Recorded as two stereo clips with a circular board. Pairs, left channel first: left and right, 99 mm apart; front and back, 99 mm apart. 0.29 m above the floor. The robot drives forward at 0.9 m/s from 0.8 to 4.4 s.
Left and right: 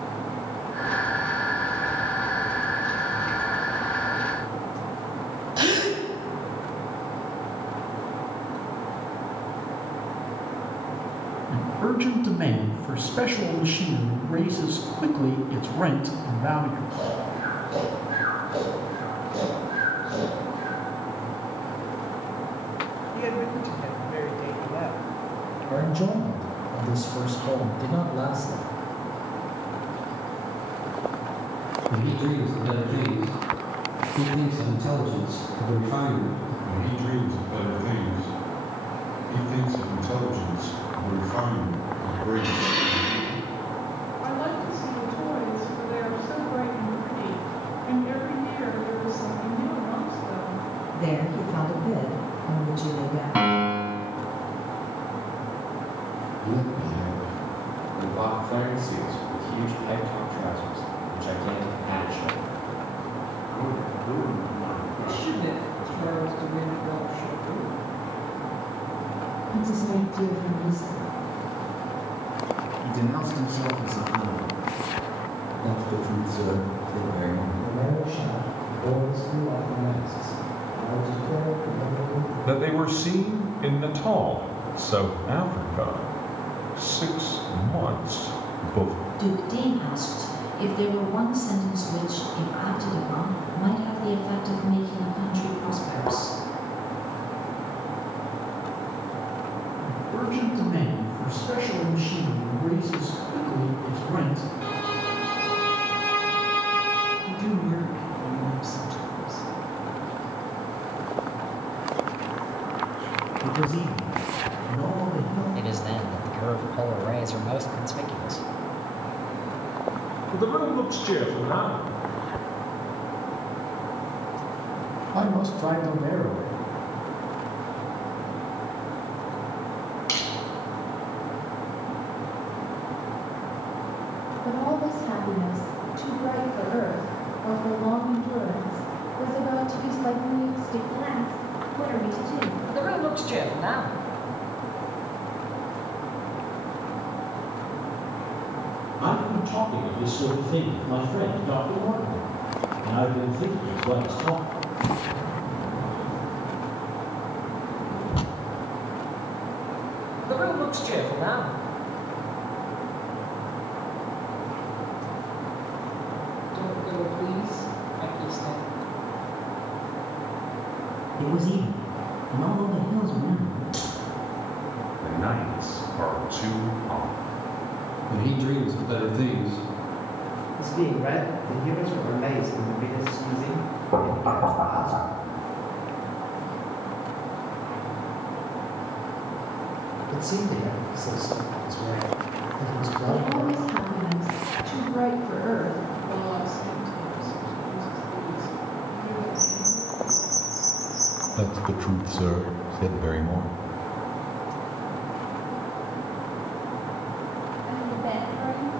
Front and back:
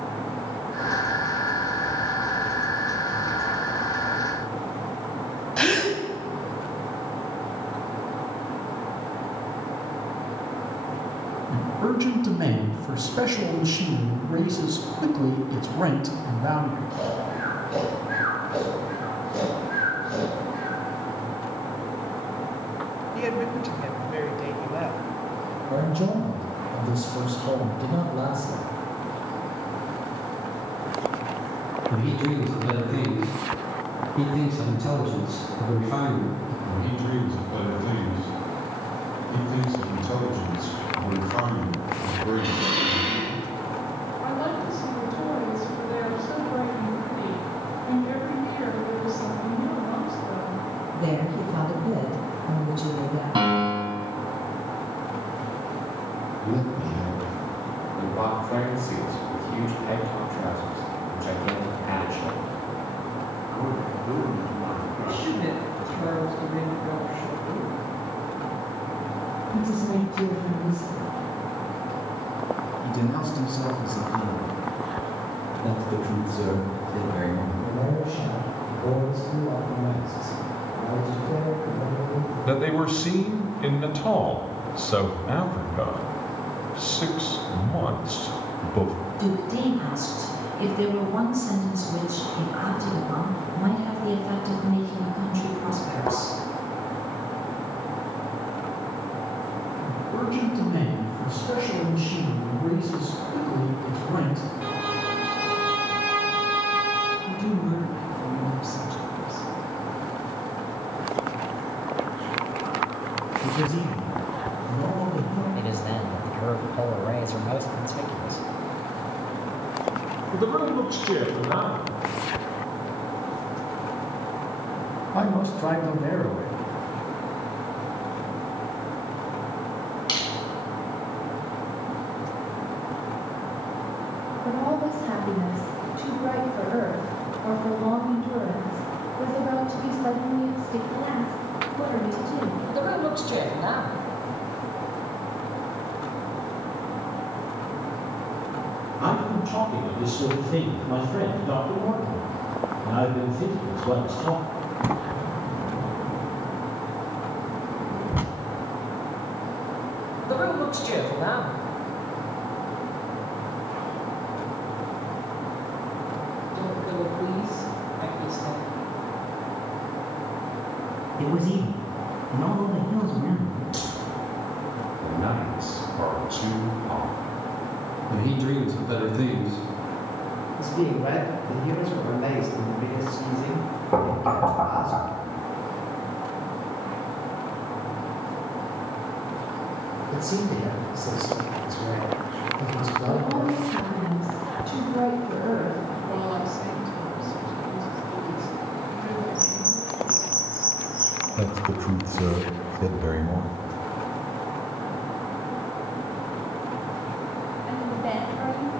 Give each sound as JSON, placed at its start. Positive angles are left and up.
{"t": 5.6, "sound": "a gasp", "azimuth_deg": -80, "distance_m": 1.2}
{"t": 11.5, "sound": "a man speaking", "azimuth_deg": -155, "distance_m": 1.5}
{"t": 16.9, "sound": "snoring", "azimuth_deg": -80, "distance_m": 6.0}
{"t": 23.1, "sound": "a woman speaking", "azimuth_deg": 85, "distance_m": 1.2}
{"t": 25.7, "sound": "a man speaking", "azimuth_deg": 175, "distance_m": 4.0}
{"t": 31.9, "sound": "a man speaking", "azimuth_deg": -85, "distance_m": 2.5}
{"t": 36.6, "sound": "a man speaking", "azimuth_deg": -30, "distance_m": 5.0}
{"t": 42.4, "sound": "dishes clattering", "azimuth_deg": 180, "distance_m": 4.0}
{"t": 44.2, "sound": "a woman speaking", "azimuth_deg": 30, "distance_m": 1.8}
{"t": 50.9, "sound": "a woman speaking", "azimuth_deg": 170, "distance_m": 3.0}
{"t": 53.4, "sound": "a piano", "azimuth_deg": -160, "distance_m": 2.5}
{"t": 56.4, "sound": "a man speaking", "azimuth_deg": -95, "distance_m": 5.0}
{"t": 58.0, "sound": "a man speaking", "azimuth_deg": -60, "distance_m": 6.0}
{"t": 63.5, "sound": "a man speaking", "azimuth_deg": 130, "distance_m": 3.0}
{"t": 65.0, "sound": "a woman speaking", "azimuth_deg": -110, "distance_m": 6.0}
{"t": 69.5, "sound": "a woman speaking", "azimuth_deg": 30, "distance_m": 2.5}
{"t": 72.8, "sound": "a man speaking", "azimuth_deg": -25, "distance_m": 2.0}
{"t": 75.6, "sound": "a man speaking", "azimuth_deg": -105, "distance_m": 5.0}
{"t": 77.6, "sound": "a man speaking", "azimuth_deg": -35, "distance_m": 5.5}
{"t": 82.5, "sound": "a man speaking", "azimuth_deg": -65, "distance_m": 1.2}
{"t": 89.2, "sound": "a woman speaking", "azimuth_deg": 120, "distance_m": 3.5}
{"t": 96.1, "sound": "a thud", "azimuth_deg": 45, "distance_m": 1.5}
{"t": 99.8, "sound": "a man speaking", "azimuth_deg": -30, "distance_m": 5.0}
{"t": 104.6, "sound": "a violin", "azimuth_deg": 130, "distance_m": 1.5}
{"t": 107.3, "sound": "a woman speaking", "azimuth_deg": 0, "distance_m": 5.5}
{"t": 113.4, "sound": "a man speaking", "azimuth_deg": 15, "distance_m": 3.0}
{"t": 115.5, "sound": "a man speaking", "azimuth_deg": -15, "distance_m": 0.9}
{"t": 120.3, "sound": "a man speaking", "azimuth_deg": 140, "distance_m": 3.0}
{"t": 125.1, "sound": "a man speaking", "azimuth_deg": -65, "distance_m": 1.7}
{"t": 130.1, "sound": "crushing", "azimuth_deg": 35, "distance_m": 2.0}
{"t": 134.4, "sound": "a woman speaking", "azimuth_deg": 120, "distance_m": 1.6}
{"t": 140.9, "sound": "a woman speaking", "azimuth_deg": -10, "distance_m": 6.0}
{"t": 142.7, "sound": "a man speaking", "azimuth_deg": -165, "distance_m": 1.8}
{"t": 149.0, "sound": "a man speaking", "azimuth_deg": -95, "distance_m": 5.0}
{"t": 154.8, "sound": "a sliding door", "azimuth_deg": 110, "distance_m": 0.5}
{"t": 160.2, "sound": "a man speaking", "azimuth_deg": -45, "distance_m": 2.0}
{"t": 166.5, "sound": "a woman speaking", "azimuth_deg": 120, "distance_m": 3.0}
{"t": 171.2, "sound": "a man speaking", "azimuth_deg": -110, "distance_m": 1.9}
{"t": 173.7, "sound": "a crack", "azimuth_deg": 5, "distance_m": 5.5}
{"t": 175.0, "sound": "a man speaking", "azimuth_deg": -165, "distance_m": 3.0}
{"t": 178.1, "sound": "a man speaking", "azimuth_deg": -125, "distance_m": 3.0}
{"t": 180.6, "sound": "a man speaking", "azimuth_deg": 20, "distance_m": 5.5}
{"t": 183.9, "sound": "knocking", "azimuth_deg": -80, "distance_m": 4.5}
{"t": 190.1, "sound": "a man speaking", "azimuth_deg": -130, "distance_m": 4.5}
{"t": 193.1, "sound": "a woman speaking", "azimuth_deg": 180, "distance_m": 3.5}
{"t": 195.9, "sound": "a woman speaking", "azimuth_deg": -100, "distance_m": 6.0}
{"t": 199.3, "sound": "a bird", "azimuth_deg": -145, "distance_m": 1.6}
{"t": 201.4, "sound": "a man speaking", "azimuth_deg": -155, "distance_m": 1.0}
{"t": 207.7, "sound": "a woman speaking", "azimuth_deg": -100, "distance_m": 1.8}